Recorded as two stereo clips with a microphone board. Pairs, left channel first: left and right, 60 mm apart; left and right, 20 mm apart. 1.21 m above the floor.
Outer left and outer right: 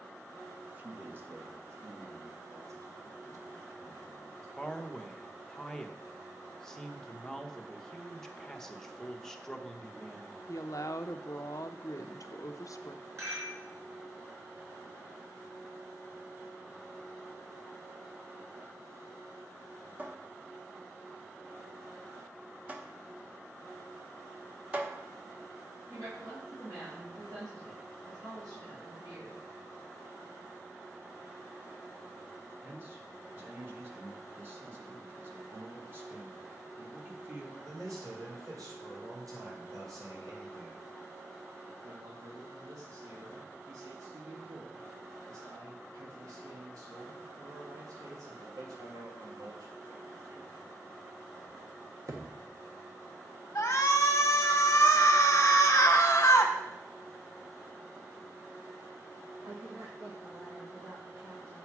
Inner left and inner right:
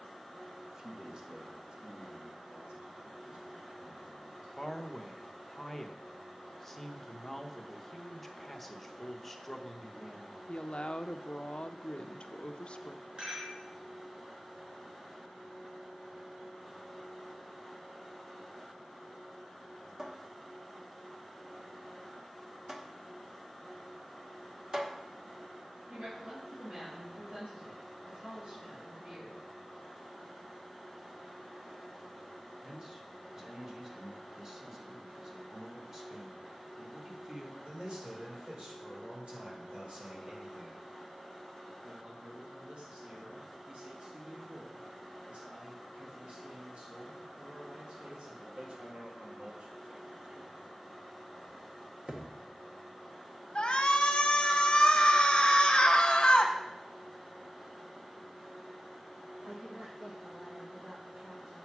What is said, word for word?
Far away, high up, seemed the mouth of a huge passage full of struggling men. He allowed a broad grin to overspread. He recollected the man who presented him, a tallish man with a beard. Hence, his energies did not have the sensibilities of normal expanded, able to feel. Then they stood and fished for a long time without saying anything. No longer looking listlessly around, he sat stooping forward, his eye carefully scanning the sword over a white spade symbol. Let's hang out on Wall Street after dinner. I could not get a letter without the captain.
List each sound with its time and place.
0.7 s a man speaking: 25° right (ahead or behind), 0.8 m; by 4.5 s 65° right (ahead or behind), 3 m
4.6 s a man speaking: 10° left (ahead or behind), 0.8 m
10.5 s a woman speaking: 65° left (ahead or behind), 0.6 m
13.2 s a rattle: 50° right (ahead or behind), 5.5 m
20.0 s a cupboard door: 25° right (ahead or behind), 0.9 m
25.9 s a woman speaking: 70° right (ahead or behind), 5 m
32.6 s a man speaking: 35° right (ahead or behind), 1.9 m
37.6 s a man speaking: 75° right (ahead or behind), 5 m
41.8 s a man speaking: 75° right (ahead or behind), 1.9 m
48.6 s hammering: 75° right (ahead or behind), 1.4 m
53.5 s a shout: 60° left (ahead or behind), 1.1 m
59.5 s a woman speaking: 65° right (ahead or behind), 1.4 m